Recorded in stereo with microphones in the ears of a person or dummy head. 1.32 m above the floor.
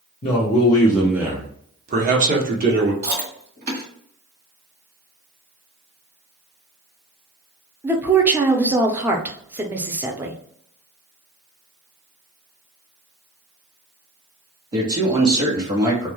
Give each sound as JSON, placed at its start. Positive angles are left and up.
{"t": 0.2, "sound": "a man speaking", "side_deg": 25, "distance_m": 0.7}
{"t": 3.0, "sound": "chewing", "side_deg": -35, "distance_m": 1.4}
{"t": 7.8, "sound": "a woman speaking", "side_deg": -15, "distance_m": 0.5}
{"t": 14.7, "sound": "a man speaking", "side_deg": -25, "distance_m": 0.9}